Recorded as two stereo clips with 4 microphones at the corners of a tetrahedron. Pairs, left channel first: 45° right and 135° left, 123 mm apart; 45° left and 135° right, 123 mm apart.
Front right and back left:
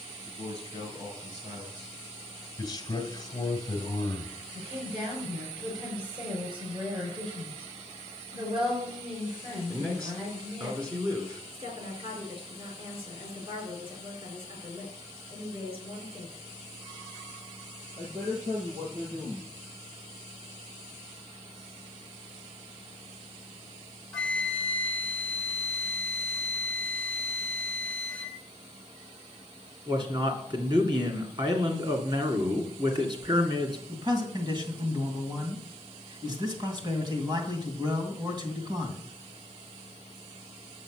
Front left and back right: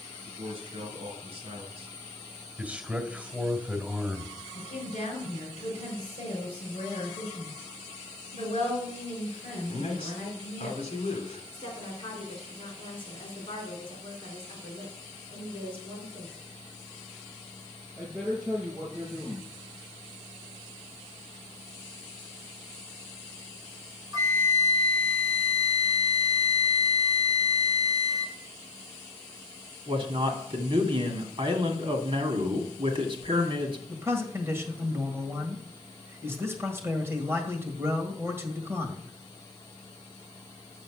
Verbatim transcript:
The boys felt awful silence. He stretched forth an arm. I came down here to attempt to save some rare additions. The well-meaning friend Next, how does he live? Stepan Arkadievich did not answer as the barber was at work on his upper lip, and he raised one finger. I'd better tell you what you're doing. Was not the Nubian island of Meru, with its pyramids, the present condition a normal one? Is this prosperity likely to grow or to decline?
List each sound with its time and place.
0.3 s a man speaking: straight behind, 4 m
2.6 s a man speaking: 65° right, 1.8 m
4.5 s a woman speaking: 90° left, 4 m
9.7 s a man speaking: 80° left, 2 m
11.5 s a woman speaking: 90° left, 4 m
18.0 s a man speaking: 135° left, 6 m
24.1 s a flute: 120° right, 1.2 m
29.9 s a man speaking: straight behind, 1.9 m
33.9 s a man speaking: 165° left, 1.9 m